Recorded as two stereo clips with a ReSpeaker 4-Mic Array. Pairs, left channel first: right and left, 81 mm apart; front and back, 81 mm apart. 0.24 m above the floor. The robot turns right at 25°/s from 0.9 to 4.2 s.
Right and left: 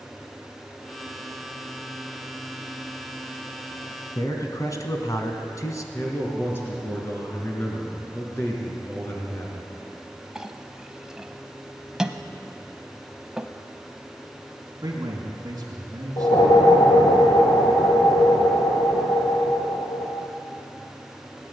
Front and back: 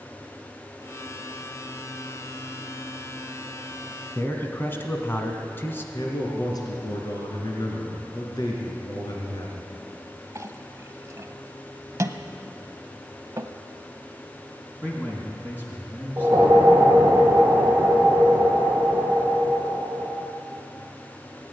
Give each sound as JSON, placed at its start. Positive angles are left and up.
{"t": 4.2, "sound": "a man speaking", "azimuth_deg": -60, "distance_m": 1.7}
{"t": 5.9, "sound": "a man speaking", "azimuth_deg": -30, "distance_m": 3.0}
{"t": 10.3, "sound": "a clink", "azimuth_deg": 170, "distance_m": 0.7}
{"t": 14.8, "sound": "a man speaking", "azimuth_deg": 60, "distance_m": 2.0}
{"t": 16.2, "sound": "a whoosh", "azimuth_deg": -115, "distance_m": 1.9}